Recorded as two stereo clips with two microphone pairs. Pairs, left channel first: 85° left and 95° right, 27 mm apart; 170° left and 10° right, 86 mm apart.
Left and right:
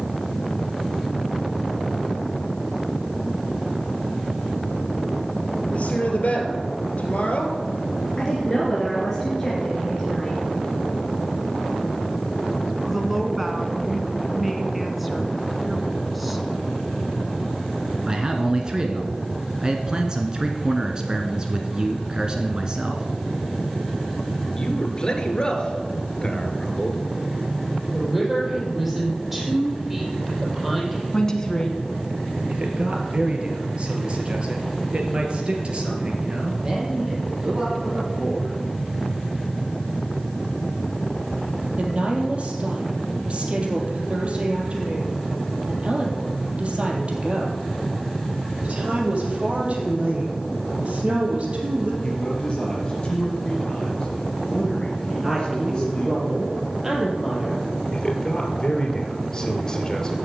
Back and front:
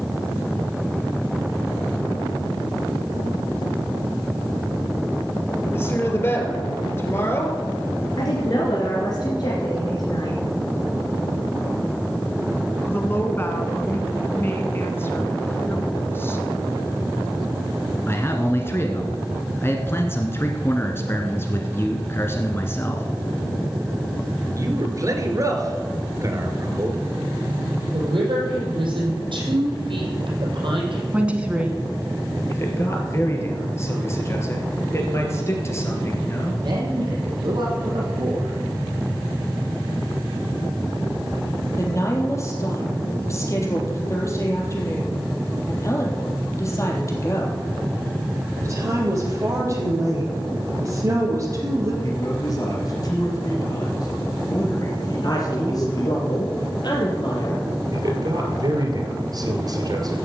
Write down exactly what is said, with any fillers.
The sooner the better. Tomorrow? I didn't know whether I must inject anything tonight. With a low bow, you may answer your orders. I have only three of them. I had planned some three-corner experiments with you, Carson, and myself. You were plenty rough, Power grumbled. The river had risen two feet behind you. Twenty-three. If it got very down, Sylvie suggested, it might stick to something, you know? Then it blew up with a roar. The Nihilist stop was scheduled for Thursday afternoon, and Eleanor decided to go. The time was far too late. The snow was too lippy. He rubbed his eyes two or three times, wondering if the Nihilist would be on board. Unadmired. If it got very down, Sylvie suggested,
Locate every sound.
5.7 s a woman speaking: 110° left, 3 m
8.2 s a woman speaking: 155° left, 2.5 m
12.9 s a woman speaking: 175° right, 1.6 m
18.1 s a man speaking: 140° right, 1.4 m
24.6 s a man speaking: 30° left, 2.5 m
27.9 s a woman speaking: 15° right, 5.5 m
31.1 s a woman speaking: 45° left, 1.2 m
32.5 s a man speaking: 135° right, 3 m
36.6 s a man speaking: 35° right, 6 m
41.8 s a woman speaking: 135° right, 3.5 m
48.6 s a woman speaking: 60° right, 4 m
52.0 s a man speaking: 135° left, 3.5 m
55.2 s a woman speaking: 165° right, 4 m
57.9 s a man speaking: 20° left, 2.5 m